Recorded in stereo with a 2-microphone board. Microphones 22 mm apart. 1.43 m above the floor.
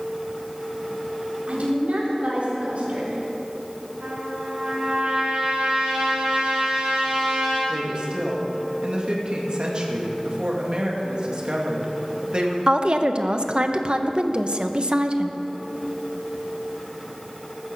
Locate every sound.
1.5 s a woman speaking: 85° right, 4.5 m; by 3.2 s 70° right (ahead or behind), 5.5 m
4.0 s a trumpet: 60° right (ahead or behind), 6 m
7.7 s a woman speaking: 40° right (ahead or behind), 2.5 m
12.7 s a woman speaking: 45° right (ahead or behind), 0.9 m